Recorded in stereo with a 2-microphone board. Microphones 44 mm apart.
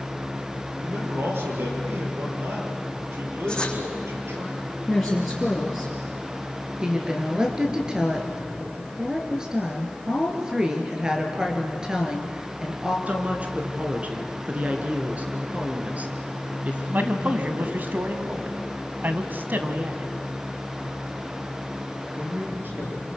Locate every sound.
0.8 s a man speaking: 70° right (ahead or behind), 5.5 m
3.5 s writing: 20° left (ahead or behind), 1.9 m
4.9 s a woman speaking: 5° right (ahead or behind), 3 m
6.8 s a woman speaking: 15° right (ahead or behind), 3 m
13.1 s a woman speaking: 35° right (ahead or behind), 2.5 m
16.9 s a man speaking: 45° right (ahead or behind), 1.5 m
22.2 s a man speaking: 55° right (ahead or behind), 5 m